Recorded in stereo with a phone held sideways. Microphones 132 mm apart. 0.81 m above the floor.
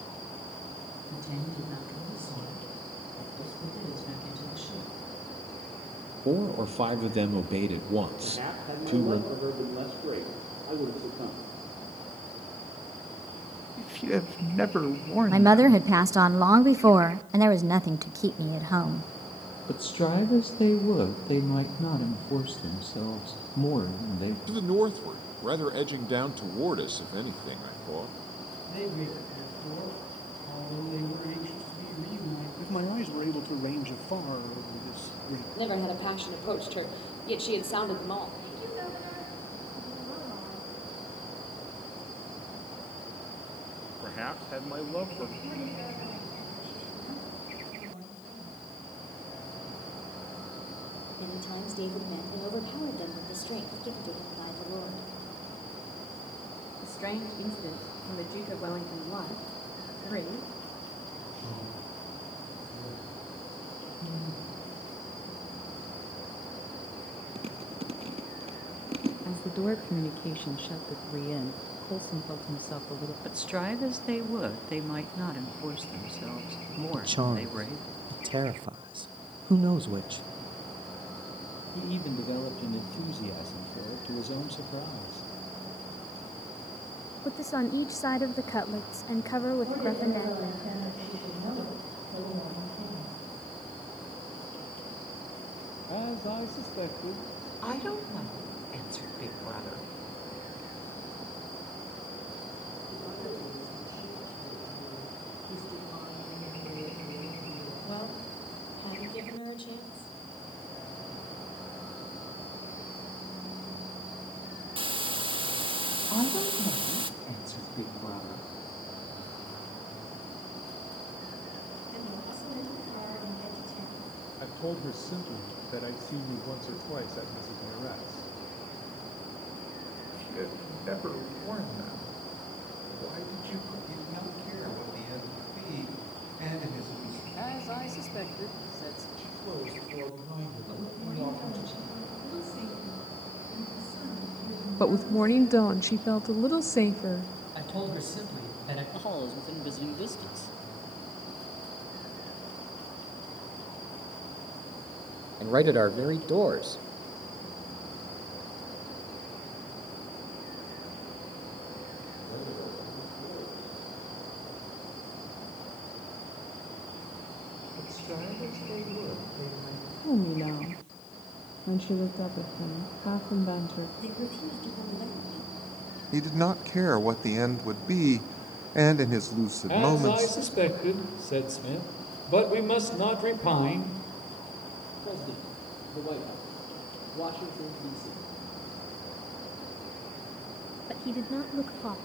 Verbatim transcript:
The tang did not go to the soil, but pushed the goods back into the ship. Four or five of them obeyed at once. Two were less great. I would have succumbed. If you have never warned. My mother had passed on long before, and there was nothing to keep me at home. But strive as they would, they might not enforce themselves more than they... To the northward, rather edging down toward us, if anything, I thought. They made it that far, although they were anxious to be reunited. If my eyes were able to range afar over this river. Never had a passion approached her, yet she had sounded them all. Perhaps had my love for her. Many times David met and overpowered them with the strength given to him by the Lord. A strange incident from the Duke of Wellington's life. Three. As the door of communication shut the three in, Coulson felt himself a little. But strive as they would, they might not enforce themselves more than they brave. It terrifies. Who knows which? He even developed an enthusiasm for it to his own surprise. Put this on each side of the cutlets and cover with gruffanet. As I suspected. I don't know, answered Big Brother. Well, have you given her a chance? I don't know, answered Big Brother. I've told her simply that I'd seen you once or twice at Missus Murat's. You had never warned them. Why did you put you don't care what the end would be? And it isn't. As I suspected, said she closed the door behind her. But with morning dawn, she felt a little safer. I told her simply that alcohol is within visiting distance. And right at our very doors. But strive as they would, they might. Tell me now. When she looked up at him, half in banter. They refused to go without me. He did not care what the end would be, and in his lucid As moments... As I suspected, said Smith, but we must not repine. President, the White House, Washington, D C But he did not look far.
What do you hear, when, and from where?
1.1 s a woman speaking: 20° right (ahead or behind), 6.5 m; by 4.9 s 5° right (ahead or behind), 7 m
6.2 s a man speaking: 50° right (ahead or behind), 1.2 m
8.2 s a man speaking: 60° right (ahead or behind), 2.5 m
13.8 s a man speaking: centre (ahead or behind), 0.9 m
15.3 s a woman speaking: 25° right (ahead or behind), 0.6 m
19.7 s a woman speaking: 40° left (ahead or behind), 1.2 m
24.5 s a man speaking: 35° right (ahead or behind), 0.7 m
28.7 s a man speaking: 70° left (ahead or behind), 5.5 m
32.6 s a man speaking: 65° left (ahead or behind), 1.1 m
35.5 s a woman speaking: 45° left (ahead or behind), 2.5 m
38.4 s a woman speaking: 35° right (ahead or behind), 7 m
44.0 s a man speaking: centre (ahead or behind), 1.4 m
45.4 s a woman speaking: 85° right, 9 m
51.2 s a woman speaking: 40° left (ahead or behind), 2.5 m
56.8 s a woman speaking: 20° left (ahead or behind), 1.8 m
61.2 s a man speaking: 55° right (ahead or behind), 7.5 m
67.3 s chewing: 50° right (ahead or behind), 1.4 m
69.2 s a woman speaking: 10° left (ahead or behind), 0.8 m
73.2 s a woman speaking: 10° right (ahead or behind), 1.4 m
76.9 s a man speaking: 40° right (ahead or behind), 0.6 m
81.7 s a man speaking: 55° left (ahead or behind), 1.4 m
87.2 s a woman speaking: 25° left (ahead or behind), 0.6 m
89.6 s a woman speaking: 75° right (ahead or behind), 5.5 m
95.9 s a man speaking: 55° left (ahead or behind), 1.1 m
97.6 s a woman speaking: 10° left (ahead or behind), 2.5 m
102.9 s a woman speaking: 25° right (ahead or behind), 9.5 m
107.8 s a woman speaking: 40° left (ahead or behind), 3.5 m
114.8 s a hiss: 40° right (ahead or behind), 1.3 m
116.1 s a woman speaking: 25° left (ahead or behind), 2.0 m
121.9 s a woman speaking: 75° right (ahead or behind), 6 m
124.4 s a man speaking: 25° left (ahead or behind), 1.3 m
130.0 s a man speaking: 15° right (ahead or behind), 4 m
133.9 s a man speaking: 75° right (ahead or behind), 7 m
137.4 s a man speaking: 25° left (ahead or behind), 1.7 m
139.2 s a man speaking: 55° right (ahead or behind), 3 m
140.7 s a woman speaking: 50° right (ahead or behind), 8 m
144.8 s a woman speaking: 20° left (ahead or behind), 0.8 m
147.6 s a man speaking: 40° right (ahead or behind), 5.5 m
148.9 s a man speaking: 65° left (ahead or behind), 1.4 m
155.4 s a man speaking: 30° right (ahead or behind), 0.7 m
162.2 s a man speaking: 65° left (ahead or behind), 4 m
167.8 s a woman speaking: 25° right (ahead or behind), 3 m
170.0 s a woman speaking: 45° left (ahead or behind), 0.8 m
174.0 s a woman speaking: 80° left, 4.5 m
176.1 s a man speaking: 25° right (ahead or behind), 0.6 m
179.7 s a man speaking: 70° left (ahead or behind), 2.5 m
184.9 s a man speaking: 45° left (ahead or behind), 2.5 m
190.9 s a woman speaking: centre (ahead or behind), 1.0 m